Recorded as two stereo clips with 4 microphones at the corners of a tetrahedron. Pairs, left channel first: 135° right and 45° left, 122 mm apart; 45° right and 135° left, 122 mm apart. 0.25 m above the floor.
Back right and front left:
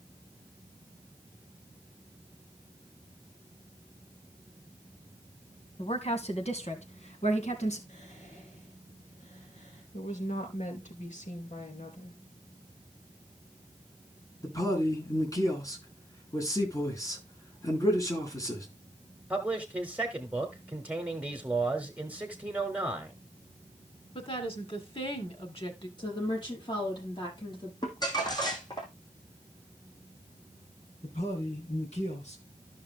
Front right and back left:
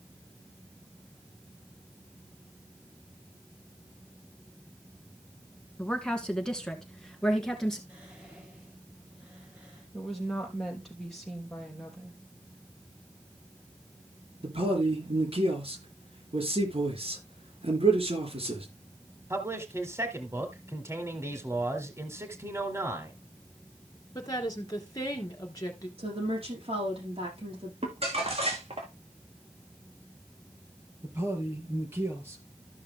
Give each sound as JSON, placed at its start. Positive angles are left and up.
{"t": 5.8, "sound": "a woman speaking", "azimuth_deg": -125, "distance_m": 1.8}
{"t": 7.9, "sound": "whispering", "azimuth_deg": -145, "distance_m": 4.0}
{"t": 9.9, "sound": "a woman speaking", "azimuth_deg": -130, "distance_m": 4.5}
{"t": 14.4, "sound": "a man speaking", "azimuth_deg": 165, "distance_m": 3.5}
{"t": 19.3, "sound": "a man speaking", "azimuth_deg": 110, "distance_m": 1.3}
{"t": 24.1, "sound": "a woman speaking", "azimuth_deg": -100, "distance_m": 2.5}
{"t": 26.0, "sound": "a woman speaking", "azimuth_deg": 170, "distance_m": 8.0}
{"t": 27.8, "sound": "crumpling", "azimuth_deg": 170, "distance_m": 2.5}
{"t": 31.0, "sound": "a man speaking", "azimuth_deg": -155, "distance_m": 4.0}